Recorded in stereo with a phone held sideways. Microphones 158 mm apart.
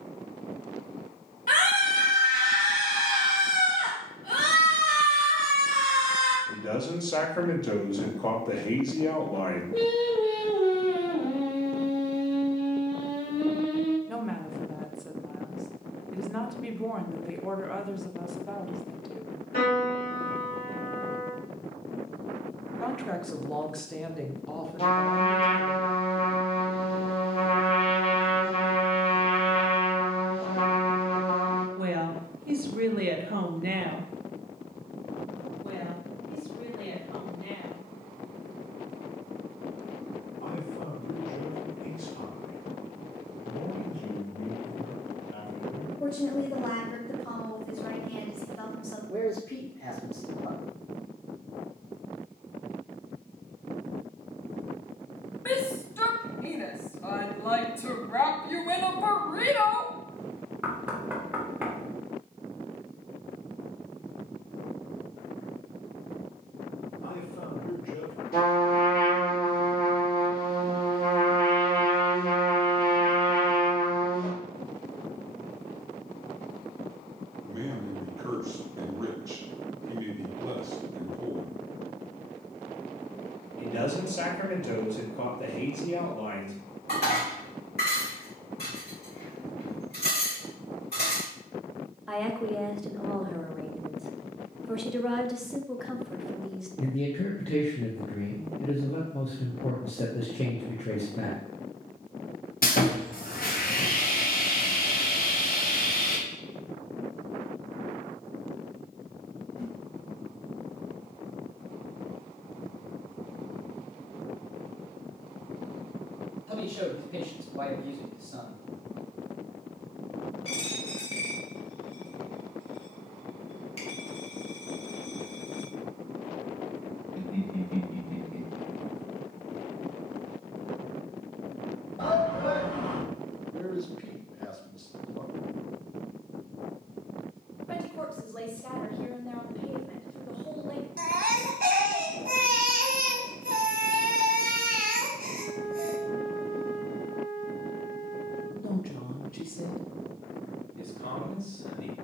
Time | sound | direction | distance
1.5 | a scream | 60° left (ahead or behind) | 1.7 m
6.5 | a man speaking | 25° left (ahead or behind) | 0.7 m
9.7 | singing | 60° left (ahead or behind) | 2 m
14.1 | a woman speaking | centre (ahead or behind) | 0.6 m
19.5 | a piano | 70° left (ahead or behind) | 2 m
22.8 | a woman speaking | 5° left (ahead or behind) | 0.5 m
24.8 | a trumpet | 35° left (ahead or behind) | 0.6 m
31.8 | a woman speaking | 65° right (ahead or behind) | 0.5 m
35.6 | a woman speaking | 75° left (ahead or behind) | 2.0 m
40.4 | a man speaking | 75° left (ahead or behind) | 2 m
46.0 | a woman speaking | 30° left (ahead or behind) | 0.9 m
49.1 | a man speaking | 85° left | 1.9 m
55.5 | a shout | 15° left (ahead or behind) | 0.6 m
60.6 | knocking | 10° right (ahead or behind) | 0.7 m
67.0 | a man speaking | 65° left (ahead or behind) | 1.8 m
68.3 | a trumpet | 70° left (ahead or behind) | 1.3 m
77.4 | a man speaking | 20° right (ahead or behind) | 1.0 m
83.6 | a man speaking | 45° left (ahead or behind) | 1.1 m
86.9 | dishes clattering | 75° left (ahead or behind) | 2 m
92.1 | a woman speaking | 5° right (ahead or behind) | 0.6 m
96.8 | a man speaking | 40° left (ahead or behind) | 0.6 m
102.6 | sawing | 60° left (ahead or behind) | 0.7 m
109.5 | a whoosh | 65° left (ahead or behind) | 1.9 m
116.5 | a man speaking | 30° right (ahead or behind) | 0.8 m
120.5 | a dropped coin | 35° left (ahead or behind) | 0.9 m
127.2 | laughter | 55° left (ahead or behind) | 2 m
132.0 | a shout | 30° left (ahead or behind) | 1.3 m
133.5 | a man speaking | 5° left (ahead or behind) | 0.5 m
137.7 | a woman speaking | 5° left (ahead or behind) | 1.0 m
141.0 | a baby crying | 60° right (ahead or behind) | 0.6 m
145.3 | a flute | 45° right (ahead or behind) | 0.8 m
148.6 | a woman speaking | 65° left (ahead or behind) | 0.6 m
150.8 | a man speaking | 65° left (ahead or behind) | 2 m